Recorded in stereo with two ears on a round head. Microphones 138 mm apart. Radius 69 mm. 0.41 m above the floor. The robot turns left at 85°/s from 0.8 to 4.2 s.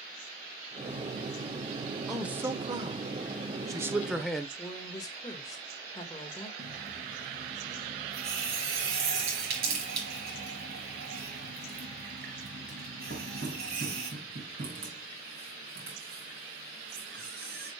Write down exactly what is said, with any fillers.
Oh, so proud. She slipped her hand where it was placed. Pepper over.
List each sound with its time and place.
2.1 s a man speaking: straight ahead, 1.1 m; by 4.5 s straight behind, 1.1 m
4.6 s a woman speaking: 25° left (ahead or behind), 1.7 m
6.6 s a running tap: 70° right (ahead or behind), 4 m
13.1 s knocking: 70° right (ahead or behind), 4 m